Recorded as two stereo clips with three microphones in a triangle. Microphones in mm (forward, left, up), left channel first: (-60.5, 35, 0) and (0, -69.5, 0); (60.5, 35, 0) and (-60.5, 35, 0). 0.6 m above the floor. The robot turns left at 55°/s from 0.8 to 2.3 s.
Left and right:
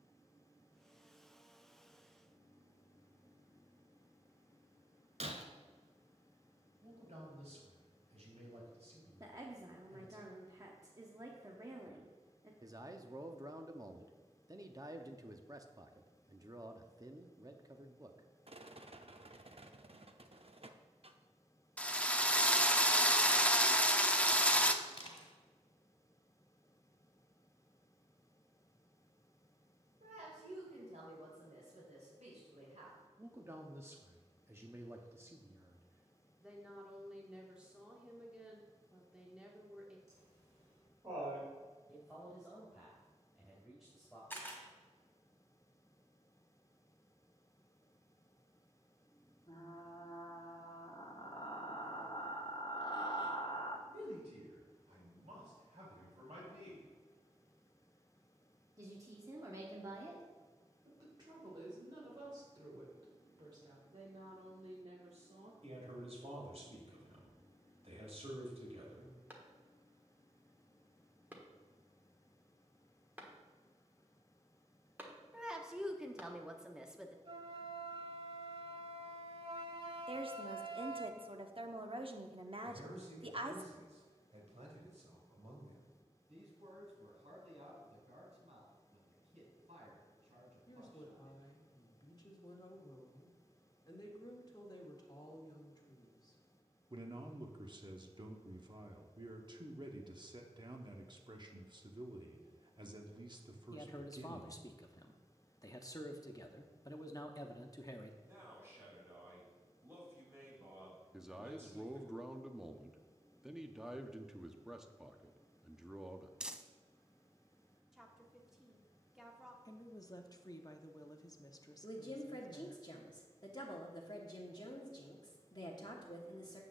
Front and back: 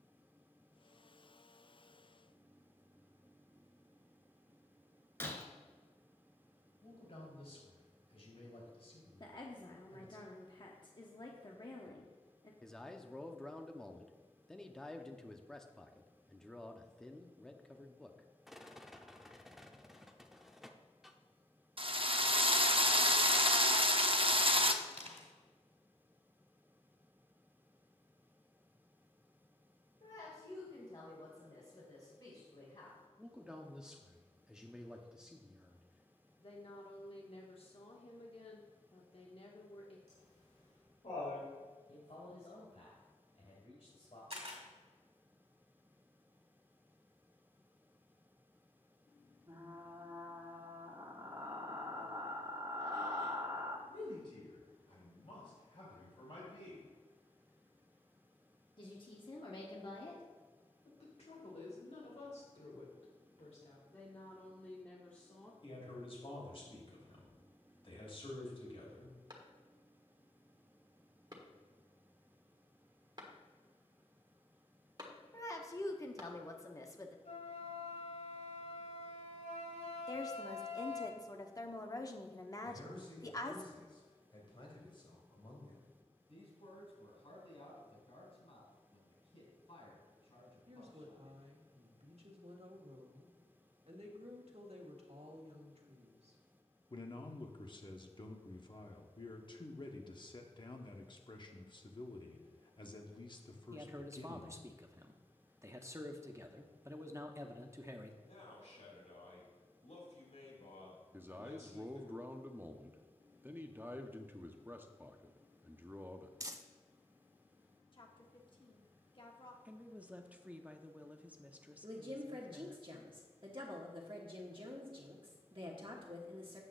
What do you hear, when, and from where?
5.2 s breaking glass: 70° right, 1.1 m
6.8 s a man speaking: 35° right, 3.5 m
9.2 s a woman speaking: 15° right, 0.8 m
12.6 s a man speaking: 80° right, 0.7 m
18.5 s a rattle: 95° right, 0.6 m
21.8 s a drill: 165° right, 0.6 m
24.8 s crushing: 160° left, 1.9 m
30.0 s a woman speaking: 35° right, 2.5 m
33.2 s a man speaking: 105° right, 0.7 m
36.4 s a woman speaking: 20° left, 1.0 m
40.1 s laughter: straight ahead, 3 m
41.9 s a man speaking: 25° left, 2.5 m
44.3 s a camera shutter: 170° right, 2 m
49.5 s frying: 140° left, 1.5 m
53.9 s a man speaking: 25° right, 3 m
58.8 s a woman speaking: 10° right, 1.3 m
60.9 s a woman speaking: 10° right, 2 m
63.9 s a woman speaking: 75° right, 1.1 m
65.6 s a man speaking: 35° right, 3 m
69.3 s a clap: 135° right, 1.3 m
75.3 s a woman speaking: 20° left, 0.9 m
77.2 s a flute: 20° right, 1.2 m
80.1 s a woman speaking: 50° right, 0.8 m
82.7 s a man speaking: 45° right, 3 m
86.3 s a man speaking: 35° right, 3.5 m
90.7 s a woman speaking: 170° left, 1.5 m
96.9 s a man speaking: 30° right, 1.0 m
103.7 s a man speaking: 140° left, 0.7 m
108.2 s a man speaking: 10° left, 3 m
111.1 s a man speaking: 140° right, 0.6 m
116.4 s crumpling: 140° right, 0.5 m
117.9 s a woman speaking: 25° left, 1.2 m
119.7 s a woman speaking: 115° left, 0.6 m
121.8 s a woman speaking: 160° left, 1.2 m